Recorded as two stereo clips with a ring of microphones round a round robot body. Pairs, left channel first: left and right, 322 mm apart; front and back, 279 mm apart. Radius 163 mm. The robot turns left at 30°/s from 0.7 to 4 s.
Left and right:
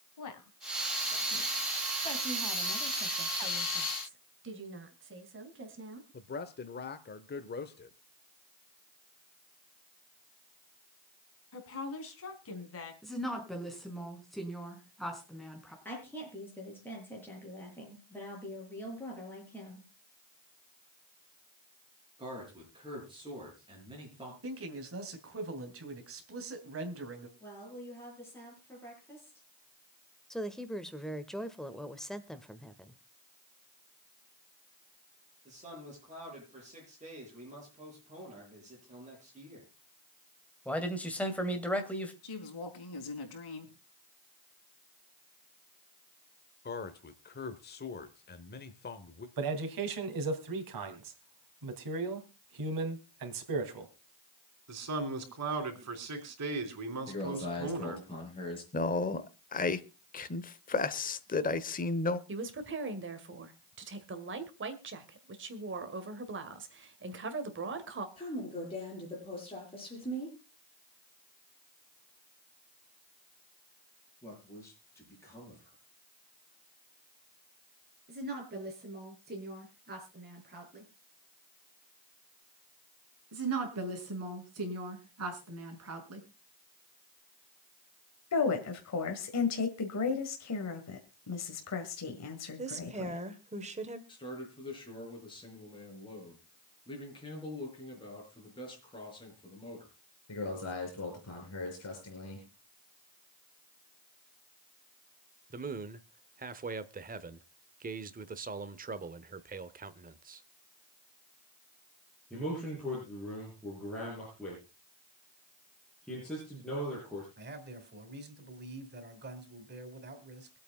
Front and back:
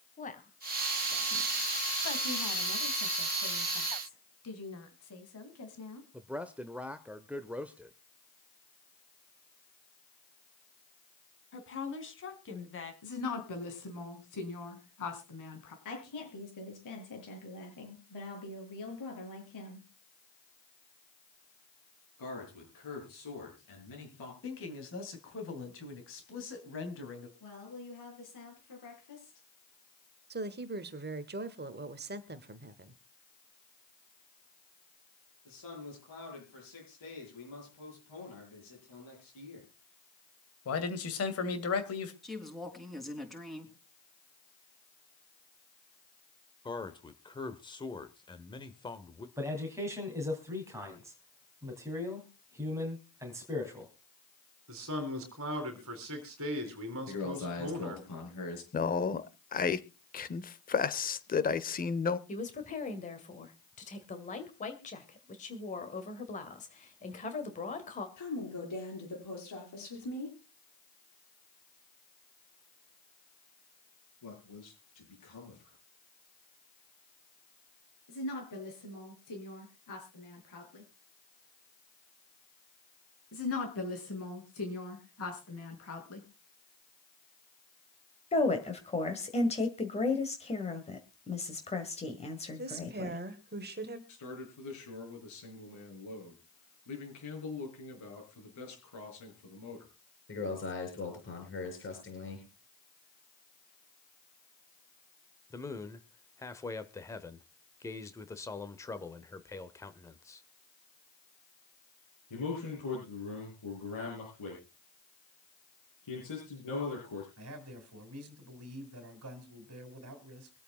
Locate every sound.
0.2 s a woman speaking: 60° left, 2.5 m; by 6.1 s 40° right, 2.5 m
6.1 s a man speaking: 100° left, 0.9 m
11.5 s a woman speaking: 45° left, 3.5 m
13.0 s a woman speaking: straight ahead, 4.5 m
15.8 s a woman speaking: 5° left, 7.5 m
22.2 s a man speaking: 15° right, 8.5 m
24.4 s a man speaking: 45° right, 3 m
27.4 s a woman speaking: 5° left, 9 m
30.3 s a woman speaking: 175° left, 1.0 m
35.5 s a man speaking: 20° right, 10 m
40.6 s a man speaking: 5° left, 2 m
42.2 s a woman speaking: 90° left, 4.5 m
46.6 s a man speaking: 60° left, 1.2 m
49.4 s a man speaking: 100° right, 2.5 m
54.7 s a man speaking: 130° right, 3.5 m
57.1 s a man speaking: 15° left, 6 m
58.7 s a man speaking: 40° left, 1.0 m
62.3 s a woman speaking: 55° right, 1.9 m
68.2 s a woman speaking: 15° left, 8.5 m
74.2 s a man speaking: 10° left, 9 m
78.1 s a woman speaking: 30° right, 5.5 m
83.3 s a woman speaking: 45° right, 5 m
88.3 s a woman speaking: 65° left, 1.9 m
92.6 s a woman speaking: 150° right, 1.8 m
94.1 s a man speaking: 15° left, 6.5 m
100.3 s a man speaking: 45° left, 5.5 m
105.5 s a man speaking: 70° right, 0.9 m
112.3 s a man speaking: straight ahead, 6.5 m
117.4 s a man speaking: 145° right, 3 m